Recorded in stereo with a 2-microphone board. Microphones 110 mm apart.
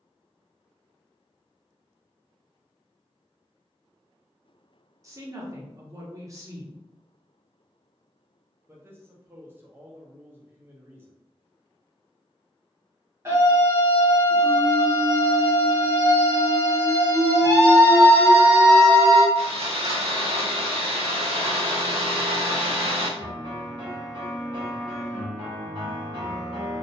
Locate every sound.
5.0 s a woman speaking: 30° right (ahead or behind), 0.7 m
8.7 s a man speaking: 20° right (ahead or behind), 0.5 m
13.2 s a scream: 25° right (ahead or behind), 1.1 m
19.4 s sawing: 70° right (ahead or behind), 0.9 m
23.2 s a piano: 50° right (ahead or behind), 0.8 m